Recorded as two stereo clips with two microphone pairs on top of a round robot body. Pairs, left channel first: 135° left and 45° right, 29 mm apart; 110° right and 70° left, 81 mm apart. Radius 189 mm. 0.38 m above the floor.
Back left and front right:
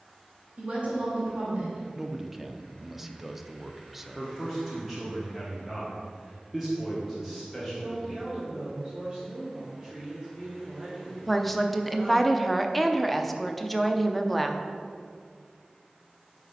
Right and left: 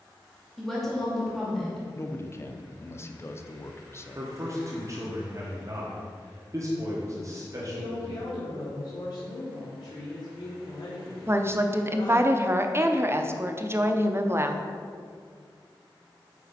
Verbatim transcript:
What's a welcome problem? Nobody can unless he does the work Her himself. first two children having died, this boy was especially Well, the needy. elder rose or snow palm tree is beautiful anyway. Punch Lipton invited her and her escort to join him in Blount.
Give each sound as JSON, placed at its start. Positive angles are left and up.
{"t": 0.6, "sound": "a woman speaking", "azimuth_deg": -25, "distance_m": 2.5}
{"t": 1.9, "sound": "a man speaking", "azimuth_deg": -135, "distance_m": 0.9}
{"t": 4.2, "sound": "a man speaking", "azimuth_deg": 35, "distance_m": 1.7}
{"t": 7.7, "sound": "a woman speaking", "azimuth_deg": -115, "distance_m": 1.8}
{"t": 11.3, "sound": "a woman speaking", "azimuth_deg": 60, "distance_m": 0.8}